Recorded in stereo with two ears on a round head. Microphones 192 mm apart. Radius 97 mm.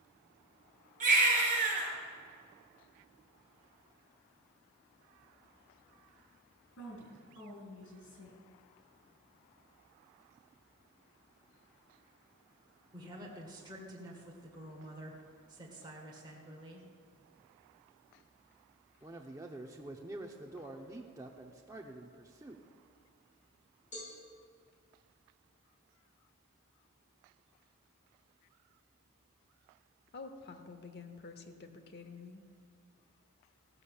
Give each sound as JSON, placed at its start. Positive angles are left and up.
{"t": 1.0, "sound": "a baby crying", "side_deg": -40, "distance_m": 4.5}
{"t": 6.8, "sound": "a woman speaking", "side_deg": 65, "distance_m": 5.5}
{"t": 12.9, "sound": "a woman speaking", "side_deg": -20, "distance_m": 1.7}
{"t": 19.0, "sound": "a man speaking", "side_deg": -15, "distance_m": 0.7}
{"t": 23.9, "sound": "a cowbell", "side_deg": 40, "distance_m": 5.0}
{"t": 30.1, "sound": "a woman speaking", "side_deg": 50, "distance_m": 1.1}